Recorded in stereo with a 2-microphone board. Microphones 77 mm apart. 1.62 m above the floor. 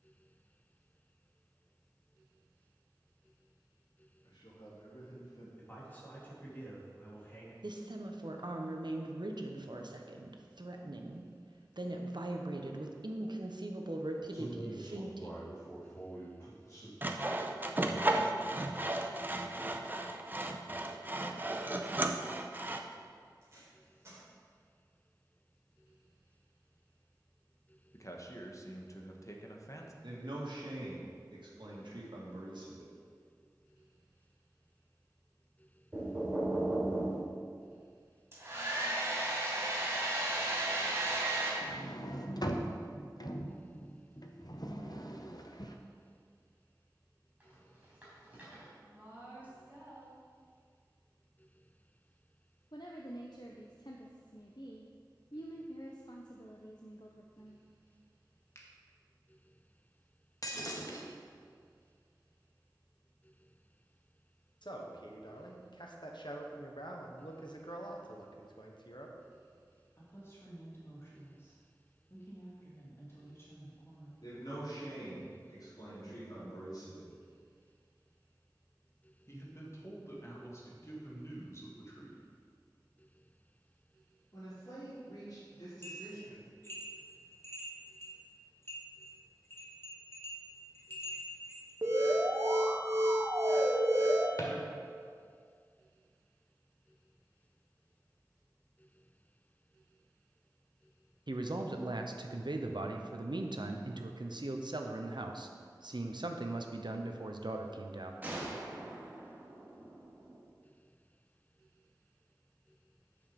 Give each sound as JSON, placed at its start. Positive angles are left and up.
{"t": 4.2, "sound": "a man speaking", "side_deg": 80, "distance_m": 2.5}
{"t": 5.6, "sound": "a man speaking", "side_deg": 25, "distance_m": 3.0}
{"t": 7.6, "sound": "a woman speaking", "side_deg": -75, "distance_m": 1.0}
{"t": 14.3, "sound": "a man speaking", "side_deg": 35, "distance_m": 2.5}
{"t": 17.0, "sound": "sawing", "side_deg": -25, "distance_m": 0.6}
{"t": 23.4, "sound": "tape being pulled", "side_deg": -35, "distance_m": 3.5}
{"t": 27.9, "sound": "a man speaking", "side_deg": 45, "distance_m": 1.2}
{"t": 30.0, "sound": "a man speaking", "side_deg": -85, "distance_m": 2.0}
{"t": 35.9, "sound": "knocking", "side_deg": -20, "distance_m": 4.0}
{"t": 38.3, "sound": "a hair dryer", "side_deg": -35, "distance_m": 2.5}
{"t": 41.6, "sound": "a sliding door", "side_deg": 60, "distance_m": 0.7}
{"t": 47.4, "sound": "a rattle", "side_deg": -20, "distance_m": 4.0}
{"t": 48.8, "sound": "a woman speaking", "side_deg": -20, "distance_m": 4.0}
{"t": 52.7, "sound": "a woman speaking", "side_deg": 70, "distance_m": 0.7}
{"t": 58.5, "sound": "a finger snap", "side_deg": 35, "distance_m": 1.5}
{"t": 60.4, "sound": "breaking glass", "side_deg": 50, "distance_m": 1.2}
{"t": 64.6, "sound": "a man speaking", "side_deg": 80, "distance_m": 1.3}
{"t": 70.0, "sound": "a woman speaking", "side_deg": 35, "distance_m": 2.5}
{"t": 74.2, "sound": "a man speaking", "side_deg": 60, "distance_m": 3.5}
{"t": 79.3, "sound": "a man speaking", "side_deg": 40, "distance_m": 2.0}
{"t": 84.3, "sound": "a woman speaking", "side_deg": 55, "distance_m": 4.0}
{"t": 85.8, "sound": "a bell", "side_deg": 35, "distance_m": 1.6}
{"t": 91.8, "sound": "an alarm", "side_deg": -40, "distance_m": 1.4}
{"t": 94.4, "sound": "a drawer", "side_deg": 50, "distance_m": 1.7}
{"t": 101.3, "sound": "a man speaking", "side_deg": -80, "distance_m": 0.8}
{"t": 108.2, "sound": "a gunshot", "side_deg": -25, "distance_m": 1.7}